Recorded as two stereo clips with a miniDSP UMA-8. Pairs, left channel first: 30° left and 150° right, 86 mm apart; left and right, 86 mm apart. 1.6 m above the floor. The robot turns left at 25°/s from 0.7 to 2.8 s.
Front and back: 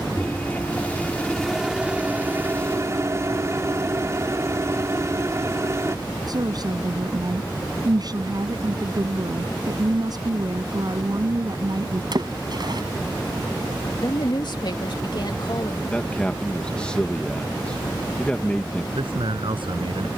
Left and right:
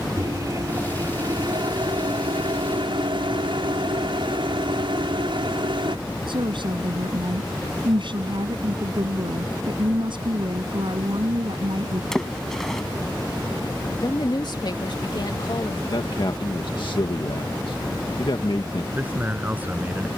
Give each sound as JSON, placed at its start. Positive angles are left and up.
{"t": 0.2, "sound": "a microwave", "azimuth_deg": -45}
{"t": 6.3, "sound": "a woman speaking", "azimuth_deg": -110}
{"t": 12.1, "sound": "a splash", "azimuth_deg": 175}
{"t": 14.0, "sound": "a woman speaking", "azimuth_deg": 60}
{"t": 15.9, "sound": "a man speaking", "azimuth_deg": 105}
{"t": 18.9, "sound": "a man speaking", "azimuth_deg": -160}